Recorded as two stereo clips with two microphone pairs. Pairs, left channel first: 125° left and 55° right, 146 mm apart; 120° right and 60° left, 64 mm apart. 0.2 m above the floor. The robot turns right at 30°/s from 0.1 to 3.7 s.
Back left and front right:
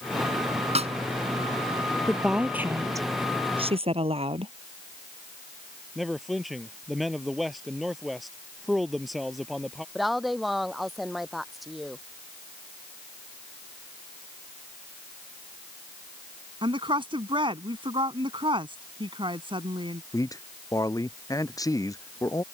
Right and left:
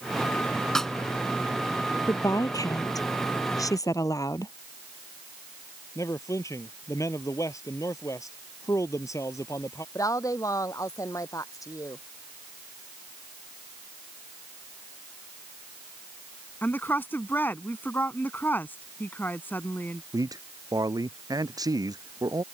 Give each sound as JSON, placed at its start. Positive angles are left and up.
{"t": 0.8, "sound": "a snare drum", "azimuth_deg": -35}
{"t": 2.1, "sound": "a woman speaking", "azimuth_deg": -145}
{"t": 6.0, "sound": "a man speaking", "azimuth_deg": -145}
{"t": 9.9, "sound": "a woman speaking", "azimuth_deg": -145}
{"t": 16.6, "sound": "a woman speaking", "azimuth_deg": -80}
{"t": 20.1, "sound": "a man speaking", "azimuth_deg": 60}